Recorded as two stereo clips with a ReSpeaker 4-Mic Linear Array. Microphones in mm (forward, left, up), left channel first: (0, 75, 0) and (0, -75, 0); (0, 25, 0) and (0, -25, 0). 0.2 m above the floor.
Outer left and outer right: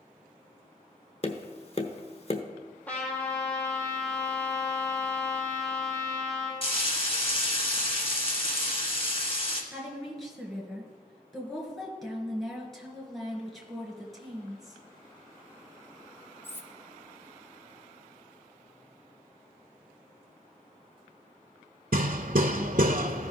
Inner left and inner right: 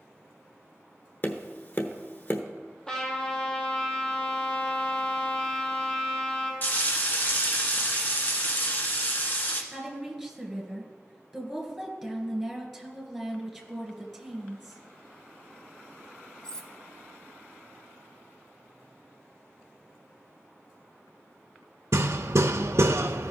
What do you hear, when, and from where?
1.2 s tapping: 45° left (ahead or behind), 0.9 m
2.9 s a trumpet: 10° left (ahead or behind), 1.8 m
6.6 s frying: 40° left (ahead or behind), 1.8 m
9.7 s a woman speaking: centre (ahead or behind), 2.5 m
16.4 s cutlery clinking: 15° left (ahead or behind), 0.6 m
21.9 s hammering: 70° right (ahead or behind), 0.5 m